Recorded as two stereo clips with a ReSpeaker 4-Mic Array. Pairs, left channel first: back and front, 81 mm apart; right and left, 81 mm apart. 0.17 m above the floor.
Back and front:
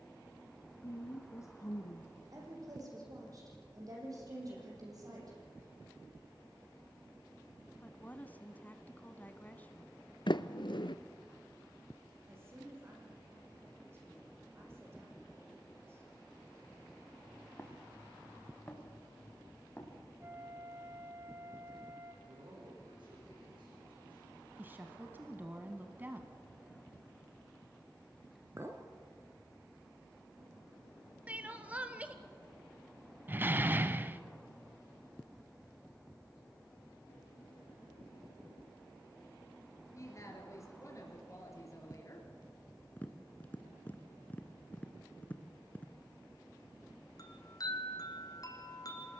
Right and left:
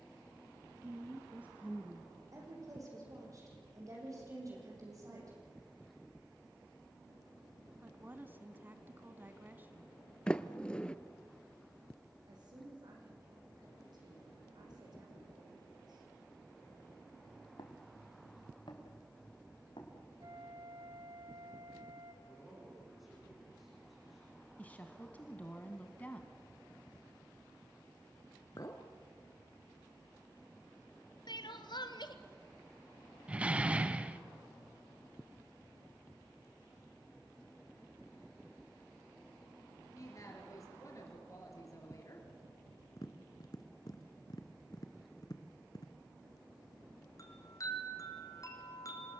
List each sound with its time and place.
0.8 s a woman speaking: 145° left, 1.7 m; by 2.2 s 175° left, 1.2 m
2.3 s a woman speaking: 45° left, 8.5 m
7.8 s a woman speaking: 130° left, 1.3 m
10.3 s a sliding door: 170° right, 0.7 m
12.3 s a woman speaking: 60° left, 6.5 m
17.2 s footsteps: 110° right, 2.5 m; by 20.0 s 105° right, 5 m
20.2 s a flute: 55° left, 3.5 m
22.2 s a man speaking: straight ahead, 9.5 m
24.6 s a woman speaking: 40° right, 1.1 m
28.6 s a clink: 50° right, 1.6 m
31.3 s crying: 70° right, 1.1 m
33.3 s a door slam: 35° left, 0.7 m
40.0 s a woman speaking: 135° right, 3.5 m
43.0 s tapping: 110° right, 1.5 m
47.2 s a chime: 140° right, 2 m